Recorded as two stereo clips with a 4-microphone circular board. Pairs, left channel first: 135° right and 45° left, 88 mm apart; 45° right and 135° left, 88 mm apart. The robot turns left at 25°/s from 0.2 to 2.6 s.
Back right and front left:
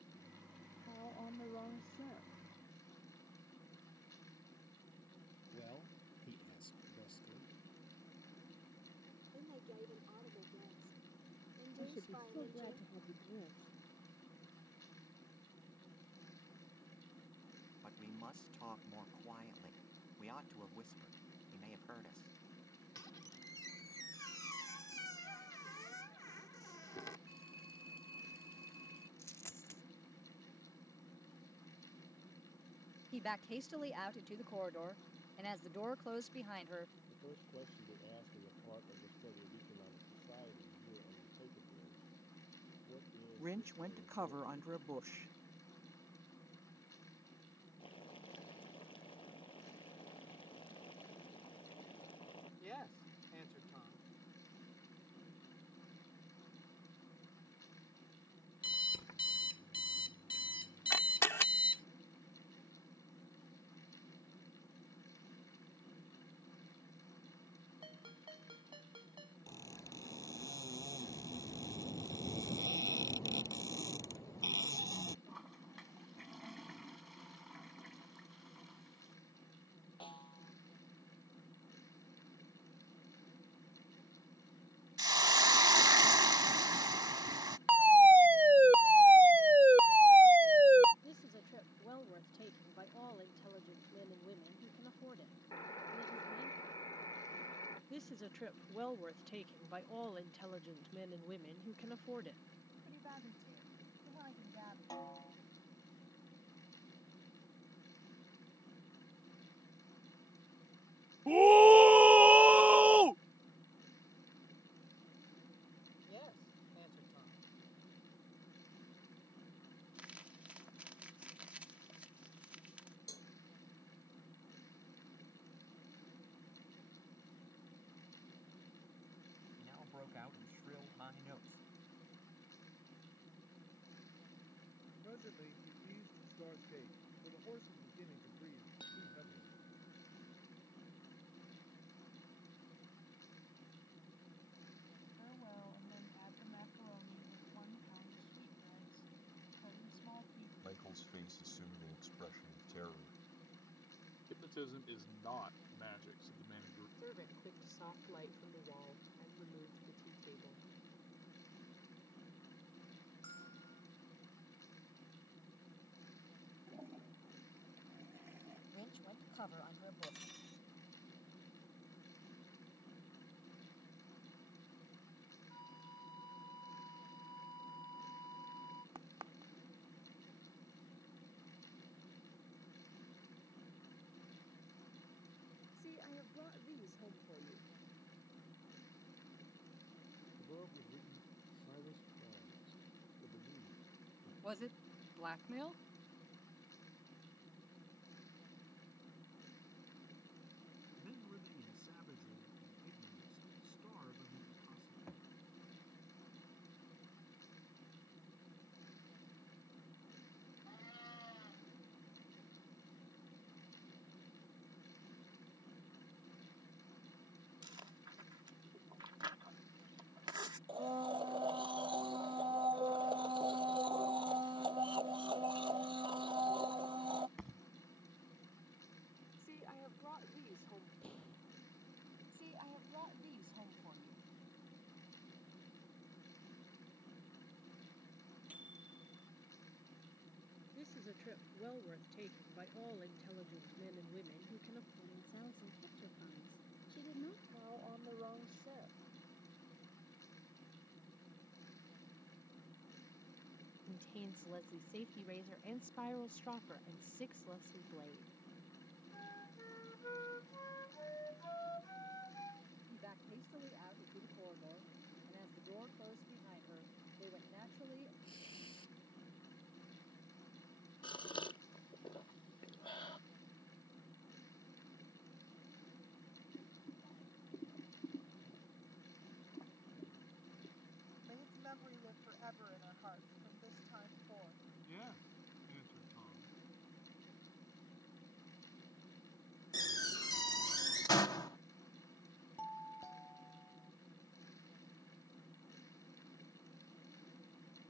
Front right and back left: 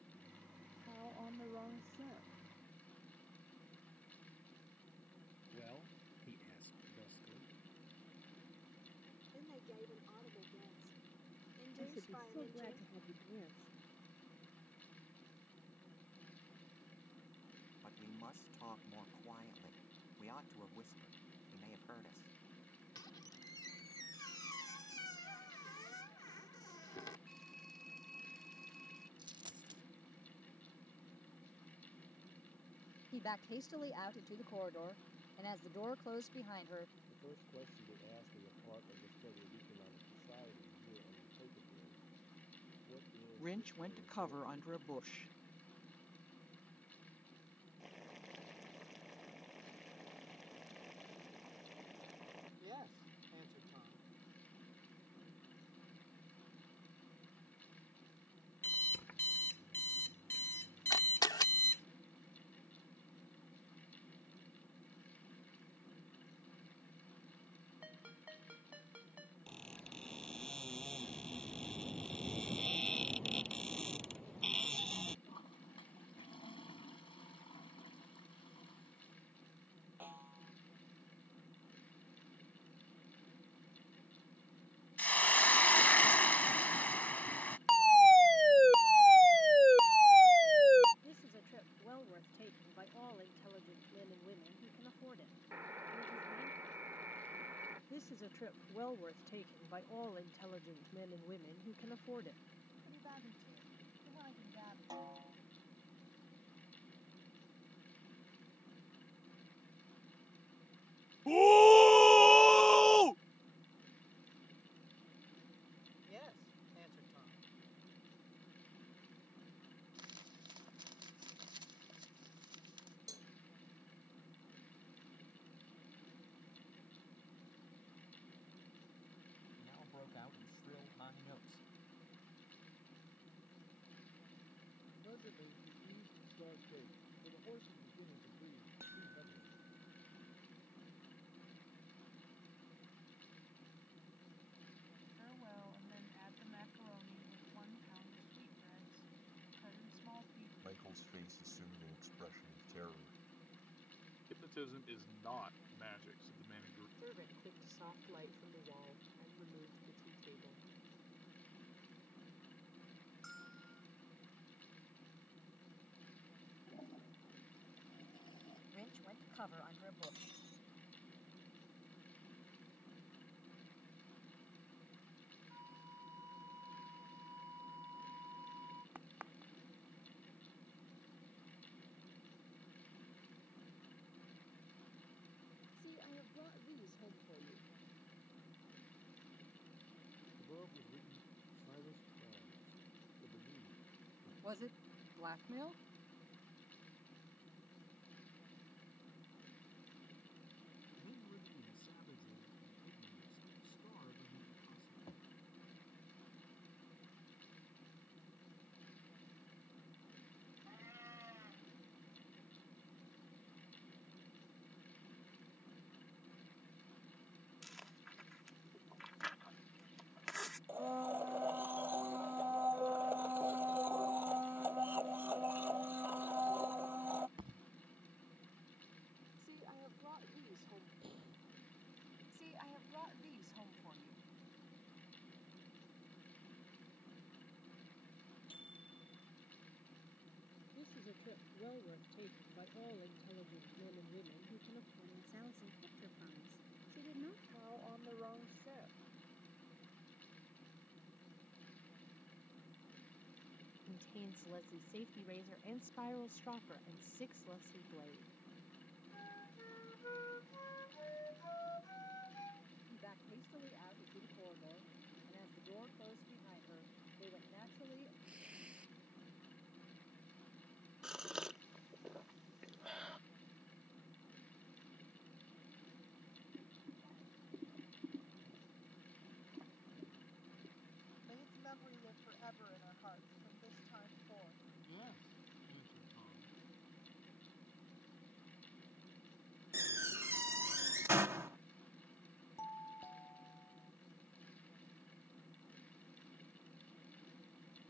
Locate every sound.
0.8 s a woman speaking: 145° right; by 2.3 s straight behind
5.5 s a man speaking: 120° right
9.3 s a woman speaking: 45° left
11.8 s a woman speaking: 105° right
17.8 s a man speaking: 65° right
22.9 s a squeak: 85° right
27.3 s a phone ringing: 130° right
29.2 s a dropped coin: 165° left
33.1 s a woman speaking: 45° right
37.1 s a man speaking: 100° right
43.4 s a woman speaking: 25° left
47.8 s boiling: 140° right
52.6 s a man speaking: 150° left
58.6 s an alarm clock: 110° right
60.9 s a camera shutter: 80° right
67.8 s a ringtone: 60° left
69.5 s a squeak: 125° right
75.3 s a toilet flushing: 45° right
80.0 s a snare drum: 155° right
85.0 s a hiss: 20° left
87.7 s a fire alarm: 35° left
91.0 s a woman speaking: 105° right
95.5 s a buzzer: 160° right
97.9 s a woman speaking: 50° right
102.8 s a woman speaking: 95° left
104.9 s a snare drum: straight behind
111.3 s a scream: 25° left
116.1 s a man speaking: 140° right
120.0 s crumpling: 120° left
123.1 s a cowbell: straight behind
129.6 s a man speaking: 20° right
135.0 s a man speaking: 70° right
138.8 s a chime: 165° right
145.2 s a woman speaking: 150° right
150.6 s a man speaking: 175° right
154.3 s a man speaking: 120° right
157.0 s a woman speaking: straight behind
163.2 s a bell: 135° right
166.7 s a toilet flushing: 20° right
168.7 s a woman speaking: 120° right
170.0 s cutlery clinking: 135° left
175.5 s a flute: 170° right
178.9 s a crack: 65° left
185.8 s a woman speaking: 80° right
190.4 s a man speaking: 110° right
194.4 s a man speaking: 130° left
201.0 s a man speaking: 35° right
205.1 s a thud: 50° right
210.7 s a cat meowing: 170° right
217.6 s chewing: 45° left
220.7 s a blender: 70° left
227.4 s a thud: 145° left
229.4 s a woman speaking: 165° left
231.0 s an explosion: 150° left
232.3 s a woman speaking: 50° left
238.5 s a microwave: 30° right
240.8 s a woman speaking: 50° right
245.0 s a woman speaking: 165° right
247.5 s a woman speaking: 70° left
253.9 s a woman speaking: 80° right
259.1 s a flute: 90° right
262.9 s a woman speaking: 5° left
268.2 s tearing paper: 150° right
271.0 s a gasp: 145° right
276.5 s boiling: 170° right
281.2 s a woman speaking: 5° right
284.9 s a man speaking: 65° right
289.7 s a door slam: 170° right
292.6 s a doorbell: 75° right